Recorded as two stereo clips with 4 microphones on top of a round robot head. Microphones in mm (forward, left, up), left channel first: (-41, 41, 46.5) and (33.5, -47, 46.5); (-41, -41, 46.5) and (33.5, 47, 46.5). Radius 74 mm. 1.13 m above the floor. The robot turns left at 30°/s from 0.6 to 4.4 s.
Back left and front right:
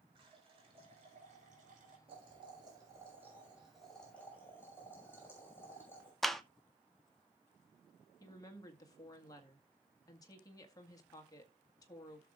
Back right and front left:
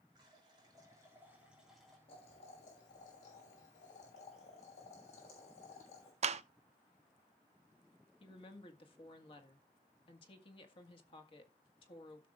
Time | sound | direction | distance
0.1 | a running tap | 5° right | 3 m
2.1 | boiling | 85° right | 6 m
6.2 | a clap | 45° left | 0.7 m
8.2 | a woman speaking | 170° right | 1.9 m